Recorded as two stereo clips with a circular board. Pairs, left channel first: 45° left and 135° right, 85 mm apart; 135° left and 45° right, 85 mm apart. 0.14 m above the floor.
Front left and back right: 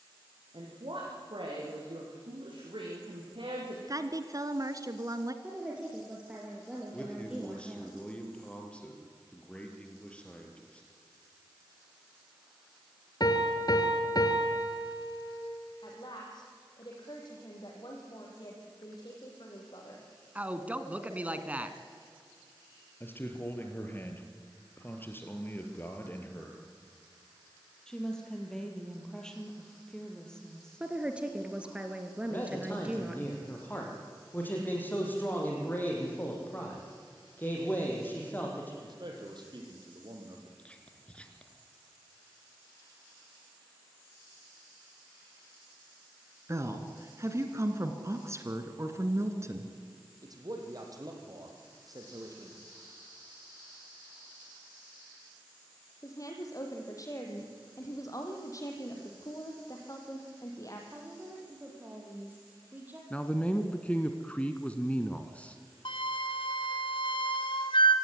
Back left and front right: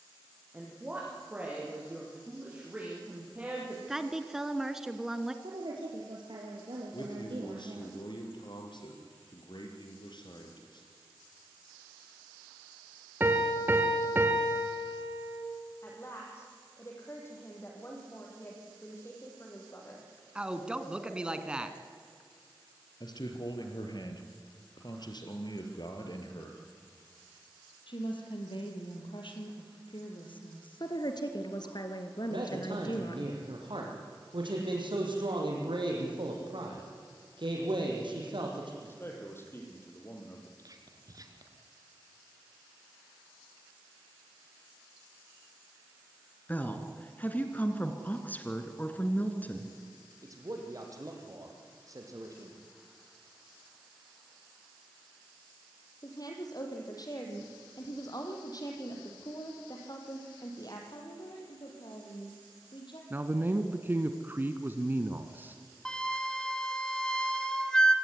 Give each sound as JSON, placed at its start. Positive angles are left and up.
{"t": 0.5, "sound": "a woman speaking", "azimuth_deg": -120, "distance_m": 5.5}
{"t": 3.9, "sound": "a woman speaking", "azimuth_deg": -130, "distance_m": 1.5}
{"t": 5.4, "sound": "a woman speaking", "azimuth_deg": -60, "distance_m": 3.0}
{"t": 6.9, "sound": "a man speaking", "azimuth_deg": 120, "distance_m": 3.5}
{"t": 13.2, "sound": "a piano", "azimuth_deg": 15, "distance_m": 2.5}
{"t": 15.8, "sound": "a woman speaking", "azimuth_deg": 75, "distance_m": 7.0}
{"t": 20.4, "sound": "a man speaking", "azimuth_deg": -105, "distance_m": 1.4}
{"t": 23.0, "sound": "a man speaking", "azimuth_deg": 105, "distance_m": 3.0}
{"t": 27.9, "sound": "a woman speaking", "azimuth_deg": 125, "distance_m": 4.0}
{"t": 30.8, "sound": "a woman speaking", "azimuth_deg": 150, "distance_m": 1.9}
{"t": 32.3, "sound": "a man speaking", "azimuth_deg": -25, "distance_m": 5.5}
{"t": 38.8, "sound": "a man speaking", "azimuth_deg": -165, "distance_m": 4.5}
{"t": 40.6, "sound": "whispering", "azimuth_deg": -30, "distance_m": 2.5}
{"t": 46.5, "sound": "a woman speaking", "azimuth_deg": -165, "distance_m": 2.0}
{"t": 50.2, "sound": "a man speaking", "azimuth_deg": -95, "distance_m": 4.5}
{"t": 56.0, "sound": "a woman speaking", "azimuth_deg": 90, "distance_m": 4.5}
{"t": 60.9, "sound": "a woman speaking", "azimuth_deg": 160, "distance_m": 5.0}
{"t": 63.1, "sound": "a man speaking", "azimuth_deg": -10, "distance_m": 1.1}
{"t": 65.8, "sound": "a flute", "azimuth_deg": 55, "distance_m": 1.1}